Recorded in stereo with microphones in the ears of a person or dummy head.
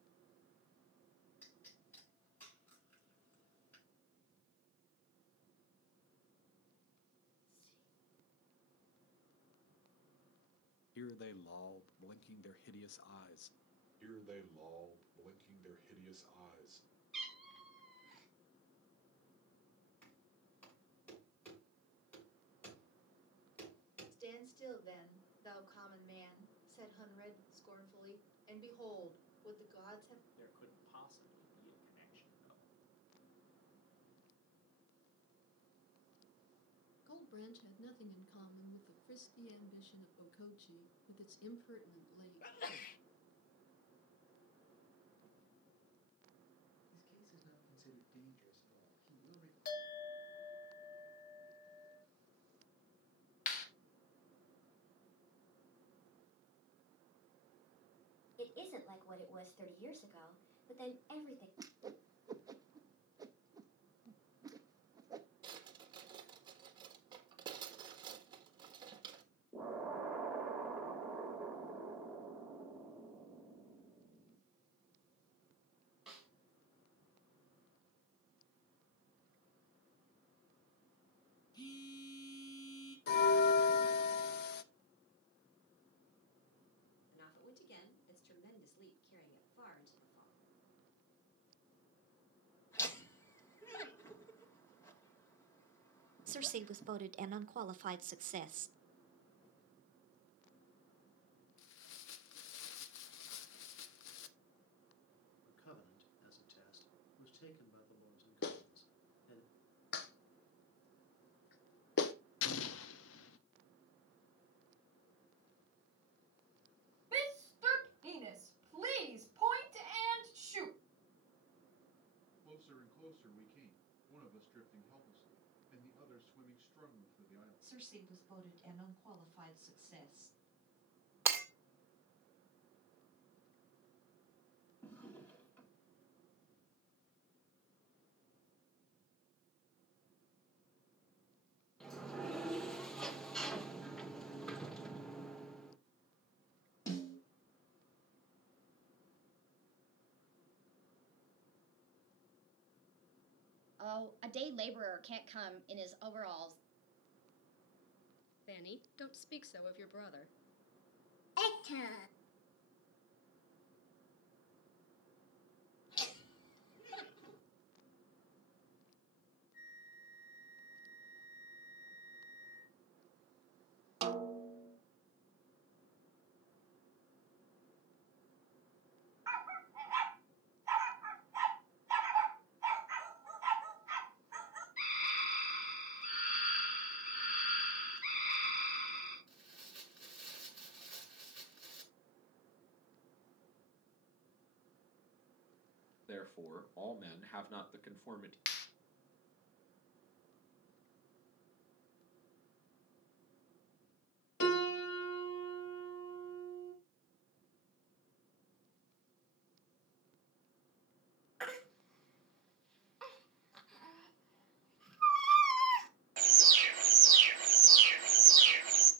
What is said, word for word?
Here they loll, blinking their hideous eyes. Here they loll, blinking their hideous eyes. Stand still, then, thou common man, said Hunred scornfully, and behold, what the gods have... There couldn't possibly be a connection, though. Goldbranch had nothing in common with the frisky ambition of Okochi, with its impertinent lake. His case is not considered dangerous at all. He will recover. It isn't like what it was thirty years ago, but then everything... Again, its tremendous leap carrying it far into the fall. Cersei was voted an unqualified success. The Covenant, as a test, was taken by the Lords and Commons, and Enos, please point and shoot! Closer and closer we came, one of us drifting helplessly, and the other swimming strongly through the island. Cersei was voted an unqualified success. Oh, a day laborer can't come in his overalls. Fanny, don't speak so of your brother. Etta! Therefore, all men have not the conformity.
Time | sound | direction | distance
1.4 | a pop | 15° left (ahead or behind) | 7 m
7.5 | whispering | 30° left (ahead or behind) | 3 m
10.9 | a man speaking | 65° left (ahead or behind) | 0.6 m
14.0 | a man speaking | centre (ahead or behind) | 4 m
17.1 | a cat meowing | centre (ahead or behind) | 3.5 m
20.0 | knocking | 10° left (ahead or behind) | 7 m
24.1 | a woman speaking | 25° left (ahead or behind) | 4 m
30.4 | a man speaking | 75° left (ahead or behind) | 3 m
37.1 | a woman speaking | 70° left (ahead or behind) | 1.5 m
42.4 | a sneeze | 55° left (ahead or behind) | 0.9 m
46.9 | a man speaking | 55° left (ahead or behind) | 3.5 m
49.6 | a bell | 55° left (ahead or behind) | 1.7 m
53.5 | a clap | 40° left (ahead or behind) | 2 m
58.4 | a woman speaking | 15° left (ahead or behind) | 3.5 m
61.6 | a whoosh | 15° right (ahead or behind) | 0.7 m
65.4 | a drawer | 25° right (ahead or behind) | 1.6 m
69.5 | an explosion | centre (ahead or behind) | 2.5 m
76.1 | a snare drum | centre (ahead or behind) | 5.5 m
81.5 | a phone buzzing | 25° left (ahead or behind) | 1.7 m
83.1 | a bell | 55° left (ahead or behind) | 0.7 m
87.1 | a woman speaking | 60° left (ahead or behind) | 3 m
92.7 | laughter | 15° left (ahead or behind) | 2.0 m
96.3 | a woman speaking | 40° right (ahead or behind) | 1.1 m
101.6 | tearing paper | 70° left (ahead or behind) | 0.9 m
105.5 | a man speaking | 80° left | 3 m
108.4 | a clap | 60° left (ahead or behind) | 0.9 m
112.4 | an explosion | 70° left (ahead or behind) | 0.8 m
117.1 | a shout | 15° right (ahead or behind) | 1.8 m
122.4 | a man speaking | 5° right (ahead or behind) | 7 m
127.6 | a woman speaking | 5° right (ahead or behind) | 6 m
131.2 | breaking glass | 10° right (ahead or behind) | 2 m
134.8 | a drawer | 10° left (ahead or behind) | 1.8 m
141.8 | a sliding door | 5° left (ahead or behind) | 0.8 m
146.9 | a snare drum | 20° left (ahead or behind) | 7 m
153.8 | a woman speaking | 35° right (ahead or behind) | 1.0 m
158.5 | a woman speaking | 60° left (ahead or behind) | 0.9 m
161.4 | a child speaking | 60° left (ahead or behind) | 0.7 m
165.9 | laughter | 25° left (ahead or behind) | 2.5 m
169.5 | a flute | 50° left (ahead or behind) | 1.6 m
174.0 | a snare drum | 30° right (ahead or behind) | 1.2 m
179.3 | a dog barking | 10° right (ahead or behind) | 2.5 m
184.8 | a scream | 45° left (ahead or behind) | 4 m
189.3 | tearing paper | centre (ahead or behind) | 8 m
196.1 | a man speaking | 10° left (ahead or behind) | 1.9 m
198.5 | a clap | 55° left (ahead or behind) | 1.0 m
204.4 | a piano | 60° left (ahead or behind) | 2 m
211.4 | a baby crying | 5° left (ahead or behind) | 1.5 m
216.2 | an alarm | 40° right (ahead or behind) | 1.2 m